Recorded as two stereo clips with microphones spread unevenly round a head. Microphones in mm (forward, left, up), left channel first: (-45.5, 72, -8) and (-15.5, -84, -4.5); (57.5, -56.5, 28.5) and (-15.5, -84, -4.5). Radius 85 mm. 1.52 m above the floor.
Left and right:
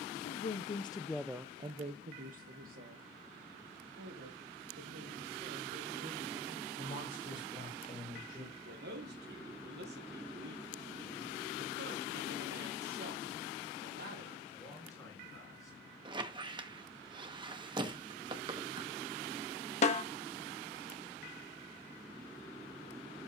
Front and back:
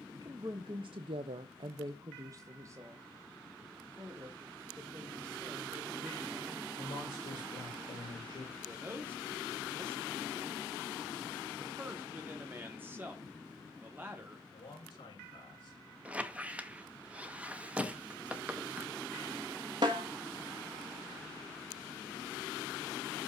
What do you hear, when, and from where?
0.1 s a woman speaking: 120° left, 0.8 m; by 6.7 s 90° right, 3.5 m
6.8 s a man speaking: 35° left, 6.5 m
8.7 s a man speaking: 95° right, 1.3 m
14.5 s a man speaking: 30° left, 7.5 m
16.1 s a squeak: 60° right, 0.9 m
19.8 s a snare drum: 135° left, 1.0 m